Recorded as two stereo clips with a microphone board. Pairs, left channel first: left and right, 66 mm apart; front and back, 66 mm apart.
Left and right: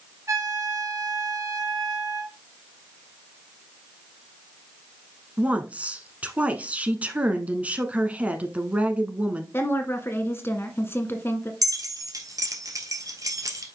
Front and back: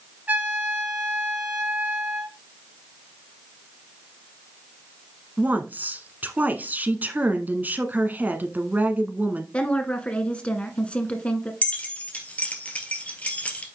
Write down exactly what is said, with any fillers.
Once, twice, she turned and shook her head at the ragged woman. Then Lord Rufford ate his dinner and seemed to think that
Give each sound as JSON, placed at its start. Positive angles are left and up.
{"t": 0.3, "sound": "a trumpet", "azimuth_deg": -115, "distance_m": 2.5}
{"t": 5.4, "sound": "a woman speaking", "azimuth_deg": -140, "distance_m": 1.2}
{"t": 9.5, "sound": "a woman speaking", "azimuth_deg": 65, "distance_m": 1.4}
{"t": 11.6, "sound": "keys jangling", "azimuth_deg": -65, "distance_m": 1.8}